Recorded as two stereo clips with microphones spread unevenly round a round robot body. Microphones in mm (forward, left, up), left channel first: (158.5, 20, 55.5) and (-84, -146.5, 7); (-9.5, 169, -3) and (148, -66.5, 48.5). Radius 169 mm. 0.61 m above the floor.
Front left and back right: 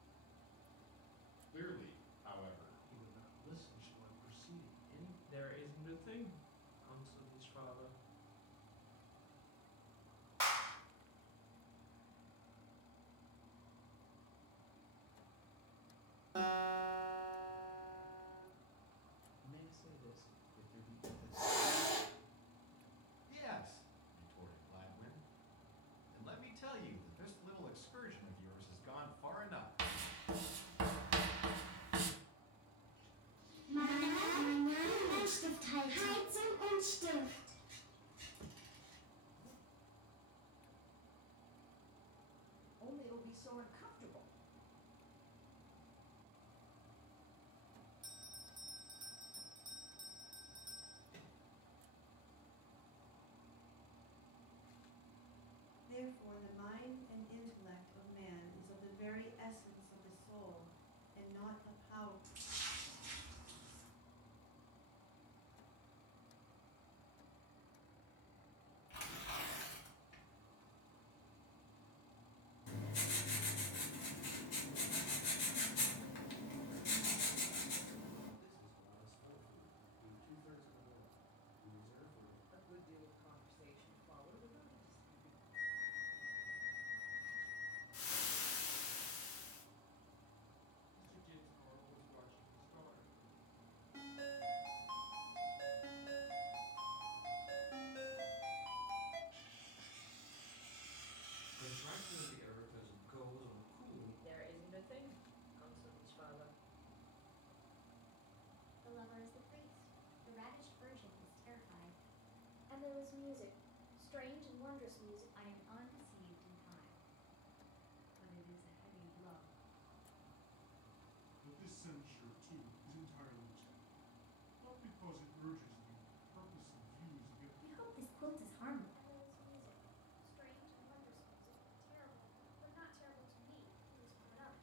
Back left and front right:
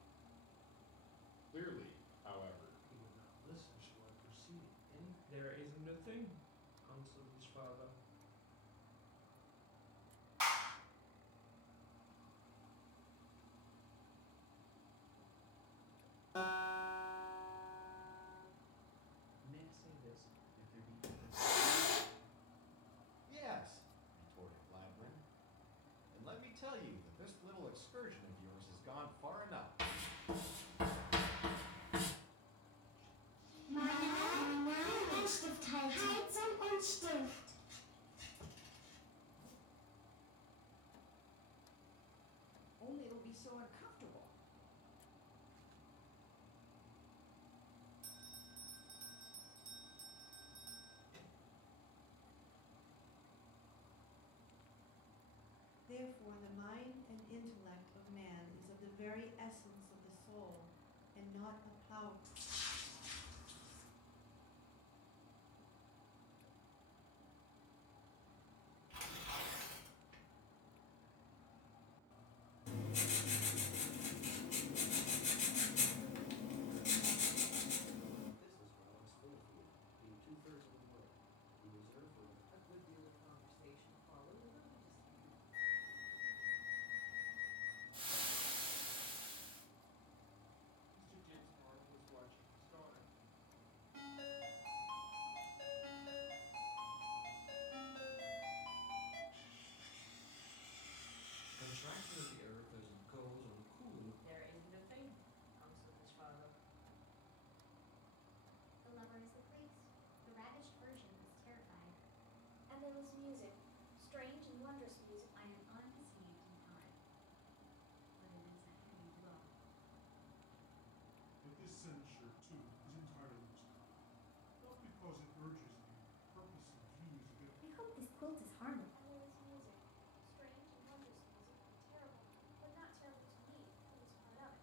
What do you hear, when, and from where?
1.5 s a man speaking: 65° left, 1.1 m
2.9 s a man speaking: 125° right, 1.2 m
5.3 s a woman speaking: 10° left, 0.8 m
10.4 s a clap: 50° right, 1.9 m
16.4 s a guitar: 170° left, 0.9 m
19.4 s a man speaking: 50° right, 0.6 m
21.0 s a hiss: 115° left, 0.5 m
23.3 s a man speaking: 25° left, 0.8 m
29.8 s writing: 110° right, 0.7 m
32.8 s a cupboard door: 150° right, 1.1 m
39.2 s a zipper: 75° left, 0.6 m
42.8 s a woman speaking: 125° left, 0.6 m
48.0 s a bell: 75° right, 0.6 m
51.1 s a microwave: 60° right, 1.5 m
55.9 s a woman speaking: 90° left, 0.9 m
62.2 s a splash: 155° right, 1.2 m
68.9 s tearing paper: 20° right, 1.6 m
72.7 s writing: 60° left, 1.0 m
78.4 s a man speaking: 95° left, 1.2 m
82.5 s a woman speaking: 165° left, 0.6 m
85.5 s a flute: 115° left, 0.6 m
87.9 s frying: 20° left, 0.5 m
90.9 s a woman speaking: 10° right, 1.6 m
93.9 s a ringtone: 70° right, 1.0 m
99.3 s cutlery clinking: 120° right, 1.0 m
101.6 s a man speaking: 95° left, 0.9 m
104.2 s a woman speaking: 50° right, 1.8 m
108.8 s a woman speaking: 80° right, 1.5 m
112.7 s a woman speaking: 50° right, 1.8 m
115.3 s a woman speaking: 70° right, 0.9 m
121.4 s a man speaking: 175° left, 1.1 m
127.6 s a woman speaking: 65° left, 0.8 m
128.9 s a woman speaking: 15° right, 1.9 m